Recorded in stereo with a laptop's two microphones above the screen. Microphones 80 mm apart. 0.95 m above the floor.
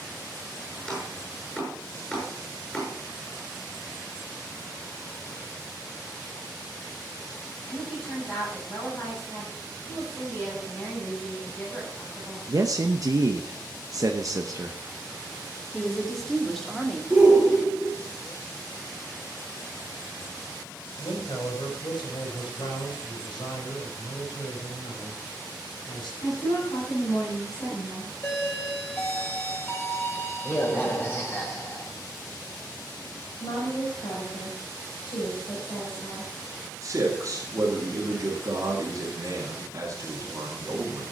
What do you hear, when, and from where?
0.8 s chopping: 15° left (ahead or behind), 6 m
7.7 s a woman speaking: 30° left (ahead or behind), 7 m
12.5 s a man speaking: 50° right (ahead or behind), 0.8 m
15.7 s a woman speaking: 5° left (ahead or behind), 1.8 m
17.1 s a shout: 10° right (ahead or behind), 2.5 m
21.0 s a man speaking: 80° left, 5 m
26.2 s a woman speaking: 60° left (ahead or behind), 7.5 m
28.2 s a doorbell: 30° left (ahead or behind), 4.5 m
33.4 s a woman speaking: 80° left, 5 m
36.8 s a man speaking: 45° right (ahead or behind), 2 m